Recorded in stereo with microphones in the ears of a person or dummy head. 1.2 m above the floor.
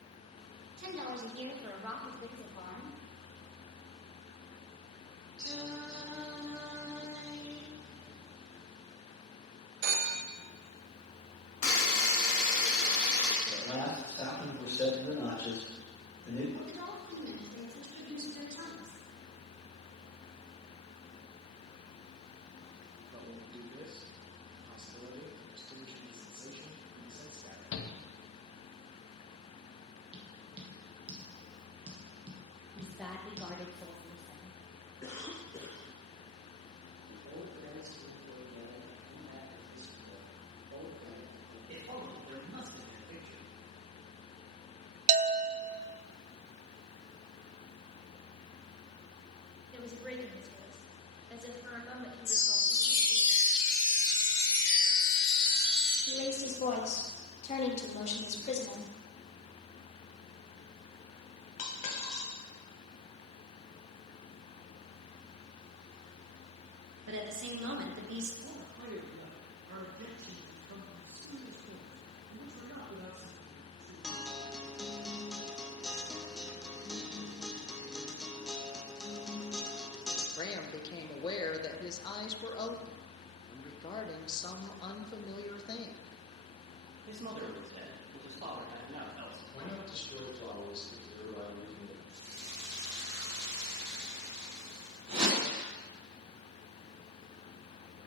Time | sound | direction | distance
0.8 | a woman speaking | 55° right (ahead or behind) | 2.5 m
5.4 | singing | 15° right (ahead or behind) | 1.3 m
9.8 | a phone ringing | 65° right (ahead or behind) | 0.6 m
11.6 | a buzzer | 40° left (ahead or behind) | 1.2 m
13.4 | a man speaking | 15° left (ahead or behind) | 3.5 m
16.5 | a woman speaking | 50° right (ahead or behind) | 4 m
23.1 | a man speaking | 20° right (ahead or behind) | 0.9 m
27.7 | a shout | 70° left (ahead or behind) | 0.9 m
30.1 | tapping | 30° right (ahead or behind) | 1.1 m
32.8 | a woman speaking | centre (ahead or behind) | 0.8 m
35.0 | a cough | 15° left (ahead or behind) | 0.9 m
37.1 | a man speaking | 70° right (ahead or behind) | 4 m
41.7 | a man speaking | 45° right (ahead or behind) | 3.5 m
45.1 | a bell | 40° right (ahead or behind) | 0.5 m
49.7 | a woman speaking | 5° right (ahead or behind) | 1.5 m
52.2 | a chime | 50° left (ahead or behind) | 1.7 m
56.1 | a woman speaking | 35° left (ahead or behind) | 1.6 m
61.6 | a dropped coin | 40° left (ahead or behind) | 1.8 m
67.1 | a woman speaking | 70° right (ahead or behind) | 1.3 m
68.4 | a man speaking | 60° right (ahead or behind) | 1.0 m
74.0 | a guitar | 5° left (ahead or behind) | 0.6 m
80.4 | a woman speaking | 20° left (ahead or behind) | 0.7 m
87.1 | a woman speaking | 35° right (ahead or behind) | 1.5 m
89.5 | a man speaking | 30° left (ahead or behind) | 4 m
92.1 | frying | 45° right (ahead or behind) | 3 m
95.1 | a whoosh | 35° right (ahead or behind) | 3.5 m